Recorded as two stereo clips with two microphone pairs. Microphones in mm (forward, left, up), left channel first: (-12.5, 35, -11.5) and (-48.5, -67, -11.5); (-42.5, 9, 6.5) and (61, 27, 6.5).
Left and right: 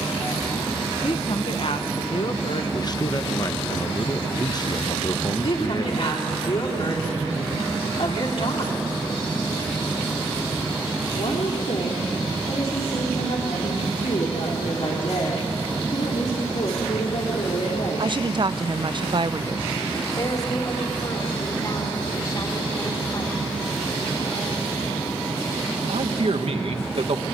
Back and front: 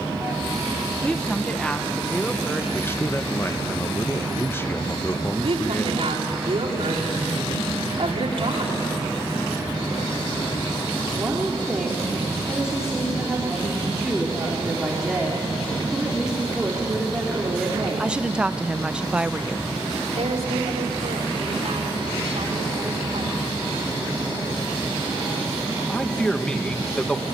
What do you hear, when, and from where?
1.0 s a woman speaking: 110° left, 1.2 m
2.7 s a man speaking: 120° left, 0.9 m
5.4 s a woman speaking: 45° left, 4.5 m
11.1 s a woman speaking: 95° left, 3.5 m
18.0 s a woman speaking: 70° right, 0.8 m
20.2 s a woman speaking: 20° left, 4 m
25.9 s a man speaking: 90° right, 1.5 m